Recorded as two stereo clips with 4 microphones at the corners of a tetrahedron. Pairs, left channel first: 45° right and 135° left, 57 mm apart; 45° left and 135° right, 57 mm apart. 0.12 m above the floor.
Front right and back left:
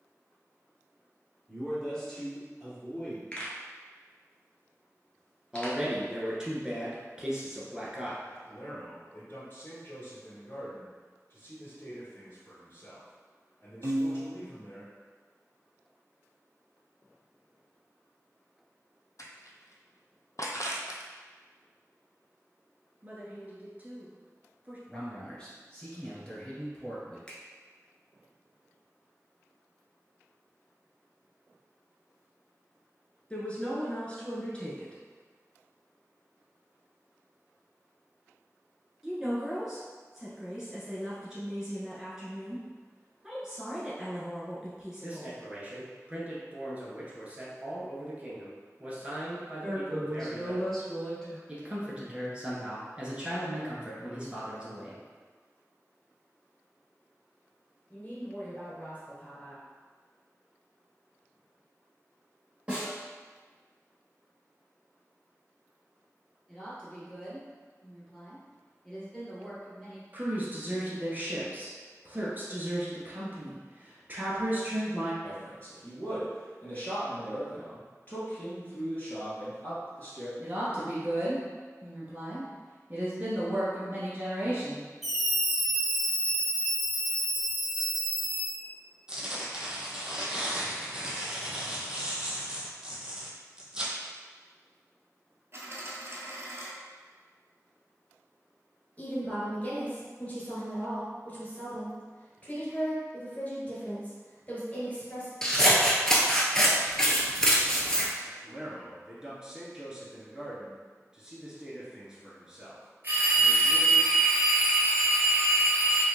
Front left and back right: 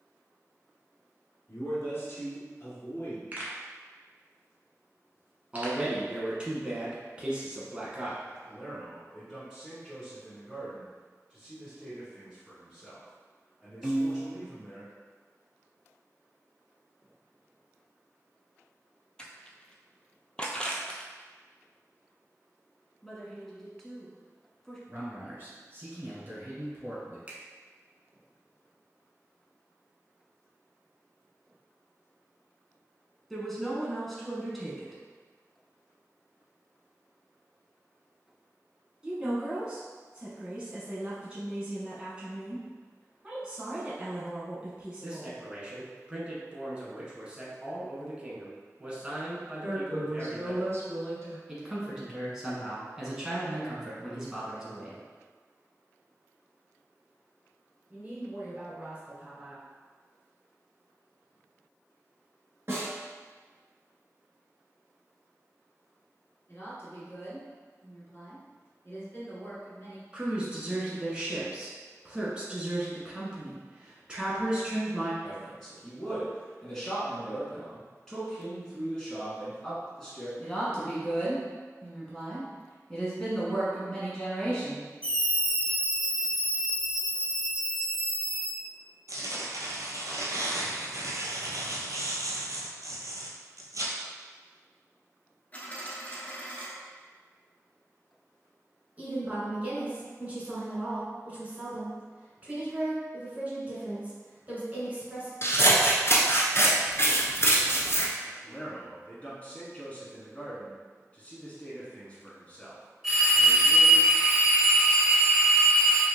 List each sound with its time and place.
1.5 s a man speaking: 25° left, 1.9 m
3.3 s a pop: 100° right, 1.3 m
5.5 s a man speaking: 175° right, 1.1 m
8.3 s a man speaking: 45° right, 1.8 m
13.8 s a piano: 135° left, 0.9 m
19.2 s crushing: 30° right, 0.6 m
23.0 s a woman speaking: 120° left, 1.1 m
24.9 s a man speaking: 115° right, 2.0 m
27.3 s a finger snap: 95° right, 0.9 m
33.3 s a woman speaking: 35° right, 1.0 m
39.0 s a woman speaking: 170° right, 1.1 m
45.0 s a man speaking: 170° left, 1.2 m
49.6 s a woman speaking: 130° right, 2.0 m
51.5 s a man speaking: 160° left, 1.2 m
57.9 s a woman speaking: 85° right, 1.7 m
62.7 s a snare drum: 165° right, 1.9 m
66.5 s a woman speaking: 25° left, 1.9 m
70.1 s a woman speaking: 160° left, 1.3 m
75.2 s a man speaking: 25° right, 1.7 m
80.4 s a woman speaking: 105° left, 1.1 m
85.0 s a scream: 40° left, 1.0 m
89.1 s tearing paper: 150° right, 0.9 m
95.5 s a dropped coin: 105° left, 1.0 m
99.0 s a woman speaking: 90° right, 1.7 m
105.4 s scissors: 30° left, 0.8 m
108.2 s a man speaking: 75° left, 1.4 m
113.0 s a phone ringing: 145° left, 1.2 m